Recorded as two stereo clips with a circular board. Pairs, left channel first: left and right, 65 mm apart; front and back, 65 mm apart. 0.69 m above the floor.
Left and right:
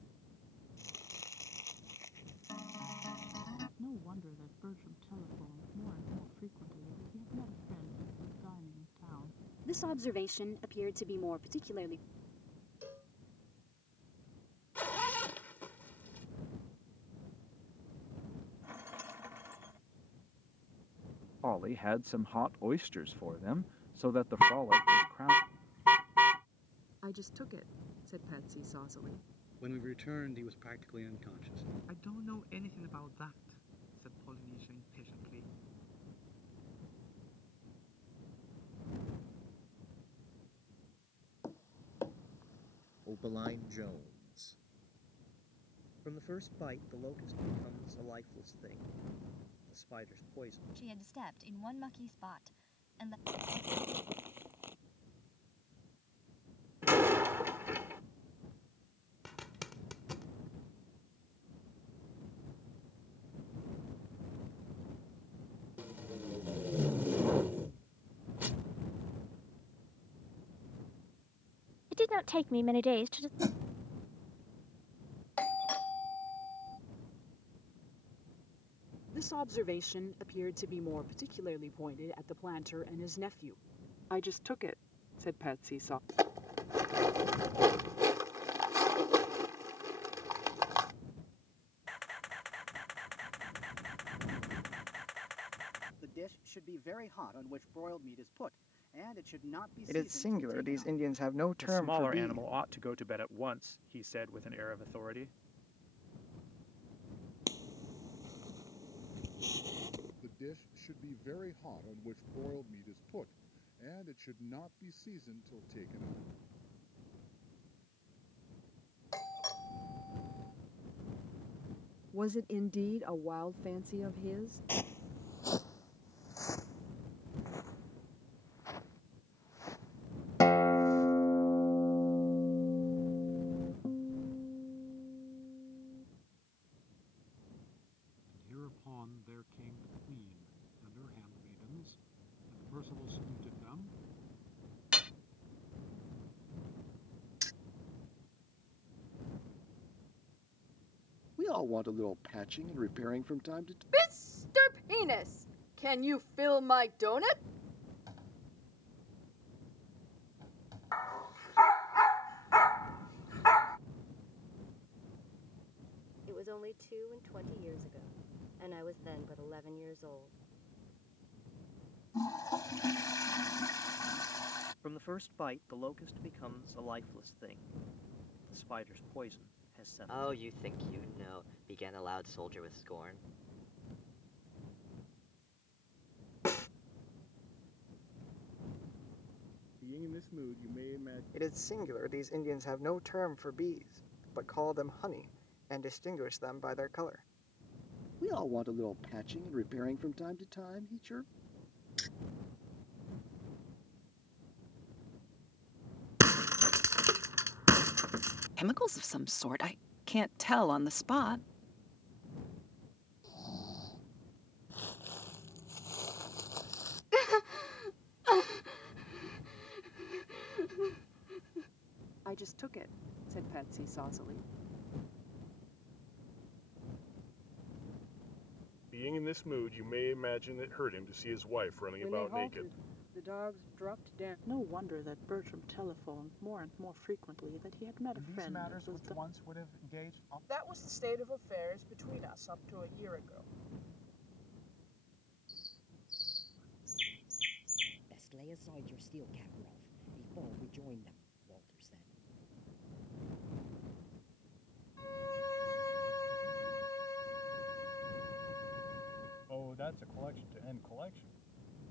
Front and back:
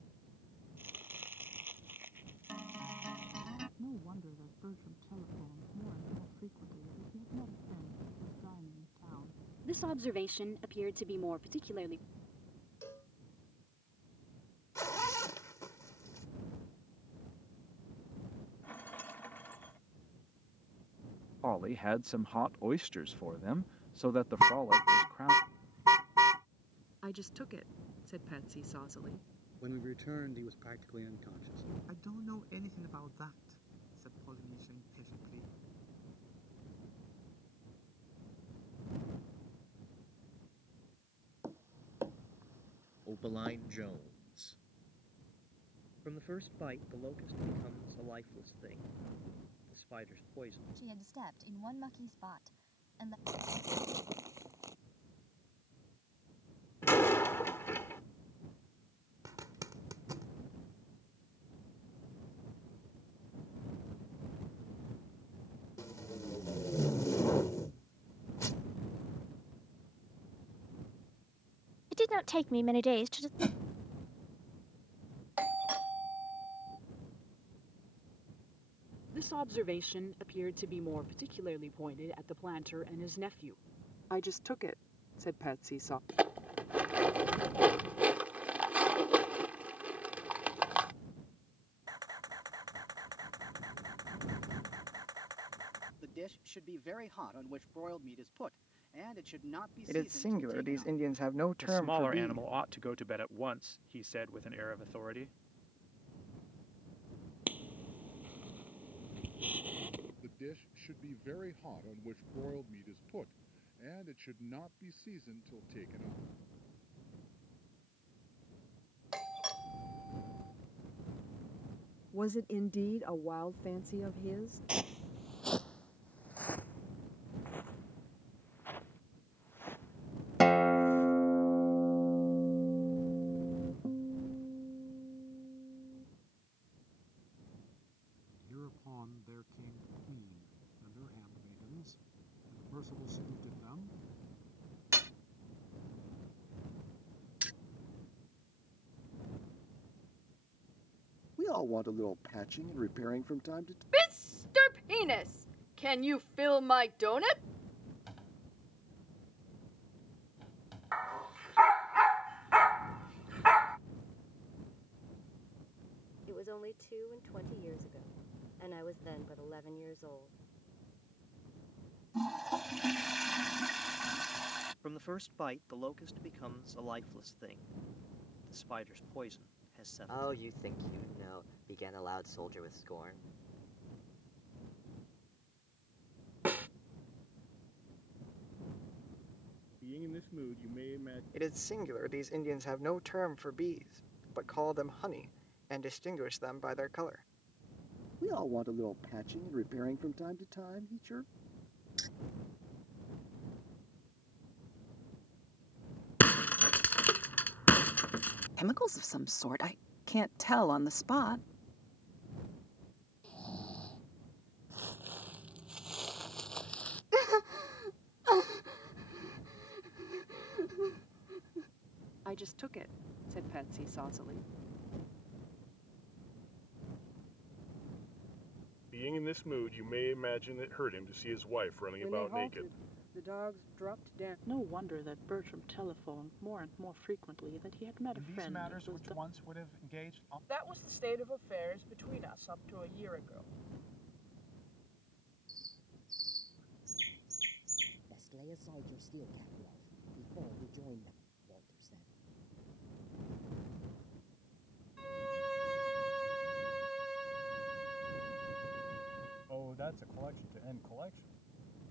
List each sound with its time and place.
0.8 s chopping: 125° left
2.5 s a guitar: 100° left
3.8 s a woman speaking: 170° right
9.7 s a woman speaking: 125° left
12.8 s a cowbell: 45° right
14.8 s a zipper: 30° left
18.6 s a rattle: 50° right
21.4 s a man speaking: 115° right
24.4 s a car horn: 150° right
27.0 s a woman speaking: 95° right
29.6 s a man speaking: 170° right
31.9 s a man speaking: 155° left
41.4 s tapping: 135° left
43.1 s a man speaking: 100° right
46.0 s a man speaking: 120° left
50.8 s a woman speaking: 170° left
53.3 s tearing paper: 145° right
56.8 s a door slam: 45° right
59.2 s a zipper: 175° left
65.8 s tape being pulled: 35° right
71.9 s a woman speaking: 85° right
73.4 s a whoosh: 75° right
75.4 s a doorbell: 135° left
79.1 s a woman speaking: 120° left
84.1 s a woman speaking: 35° left
86.1 s dishes clattering: 115° right
91.9 s a camera shutter: straight behind
96.0 s a man speaking: 110° left
99.9 s a man speaking: 160° right
101.6 s a man speaking: 120° right
107.5 s writing: 115° right
110.2 s a man speaking: 110° left
119.1 s a doorbell: 100° left
122.1 s a woman speaking: 40° right
124.7 s footsteps: 115° left; by 131.3 s 55° left
130.4 s a guitar: 90° left
133.8 s a guitar: 155° left
138.3 s a man speaking: 155° right
144.9 s hammering: 160° right
147.4 s keys jangling: 115° right
151.4 s a man speaking: 25° right
153.9 s a shout: 105° right
158.1 s a cupboard door: 95° right
160.9 s a dog barking: 105° left
166.3 s a woman speaking: 45° right
172.1 s a toilet flushing: 95° left
174.8 s a man speaking: 80° left
180.1 s a man speaking: 20° left
186.4 s a snare drum: 125° left
189.8 s a man speaking: 120° right
191.3 s a man speaking: 90° left
198.2 s a man speaking: 170° left
202.0 s keys jangling: 175° left
206.2 s breaking glass: 55° right
208.6 s a woman speaking: straight ahead
213.2 s snoring: 70° left
214.7 s footsteps: 140° left; by 217.0 s 60° left
217.1 s a gasp: 170° left
222.2 s a woman speaking: 110° left
228.9 s a man speaking: 50° left
232.0 s a woman speaking: 140° right
234.5 s a woman speaking: 120° right
238.1 s a man speaking: 80° left
240.5 s a woman speaking: 120° right
245.5 s a bird: 170° right
248.1 s a man speaking: 175° left
255.0 s a violin: 100° left
259.5 s a man speaking: 145° left